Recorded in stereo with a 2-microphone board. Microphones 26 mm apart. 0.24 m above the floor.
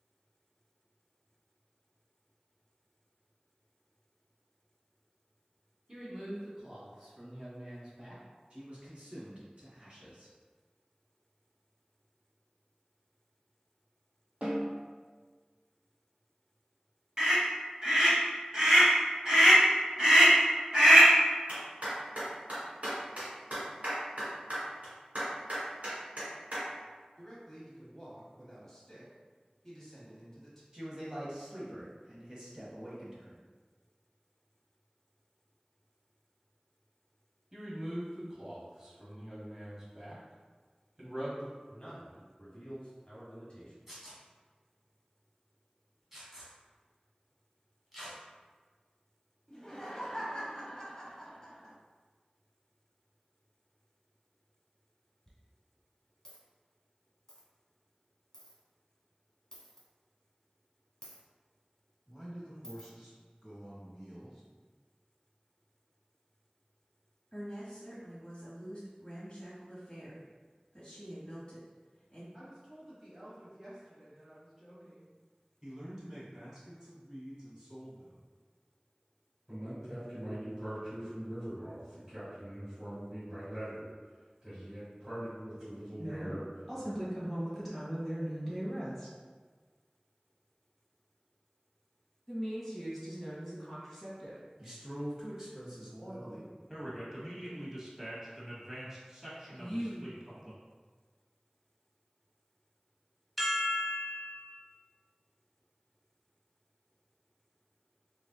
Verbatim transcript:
He removed the cloths from the young man's back. She was consumed to ashes. Directly he could walk without a stick, he descended into the... T- she was a light sleeper, and his step awakened her. He removed the cloths from the young man's back and rubbed the... None reveals our limitations. Why do the horses go on wheels? Her nest certainly was a loose, ramshackle affair, but she had built it, and... I was told at the Ellsworth yesterday that I was joking. He learned to make baskets of reeds and sold them. A month after my departure from Rivermouth, the captain informed me by letter that he had parted with the little no, mare. I'll simply come home at the time of their noonday rest. The means used is known as a contraceptive. He strove to express his loyalty. Harrogate immediately dispatched an advanced section of you. his fleet up the...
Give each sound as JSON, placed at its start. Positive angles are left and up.
{"t": 5.9, "sound": "a man speaking", "side_deg": -30, "distance_m": 2.0}
{"t": 8.5, "sound": "a man speaking", "side_deg": -50, "distance_m": 1.9}
{"t": 14.4, "sound": "a snare drum", "side_deg": -55, "distance_m": 1.9}
{"t": 17.2, "sound": "a scream", "side_deg": -25, "distance_m": 1.0}
{"t": 21.5, "sound": "a clap", "side_deg": -60, "distance_m": 1.9}
{"t": 27.2, "sound": "a man speaking", "side_deg": 10, "distance_m": 1.1}
{"t": 30.7, "sound": "a man speaking", "side_deg": -30, "distance_m": 1.1}
{"t": 37.5, "sound": "a man speaking", "side_deg": -15, "distance_m": 1.1}
{"t": 41.7, "sound": "a man speaking", "side_deg": 40, "distance_m": 1.3}
{"t": 43.9, "sound": "tearing paper", "side_deg": -15, "distance_m": 1.6}
{"t": 49.5, "sound": "laughter", "side_deg": 25, "distance_m": 1.1}
{"t": 55.3, "sound": "a dropped coin", "side_deg": 15, "distance_m": 1.0}
{"t": 62.1, "sound": "a man speaking", "side_deg": -20, "distance_m": 1.5}
{"t": 67.3, "sound": "a woman speaking", "side_deg": 30, "distance_m": 1.3}
{"t": 72.3, "sound": "a woman speaking", "side_deg": -25, "distance_m": 1.4}
{"t": 75.6, "sound": "a man speaking", "side_deg": -25, "distance_m": 1.8}
{"t": 79.5, "sound": "a man speaking", "side_deg": -15, "distance_m": 1.8}
{"t": 86.0, "sound": "a woman speaking", "side_deg": -5, "distance_m": 1.5}
{"t": 92.3, "sound": "a woman speaking", "side_deg": 0, "distance_m": 1.5}
{"t": 94.6, "sound": "a man speaking", "side_deg": -20, "distance_m": 0.9}
{"t": 96.7, "sound": "a man speaking", "side_deg": -15, "distance_m": 1.1}
{"t": 99.5, "sound": "a woman speaking", "side_deg": 20, "distance_m": 1.5}
{"t": 103.4, "sound": "a chime", "side_deg": 0, "distance_m": 0.8}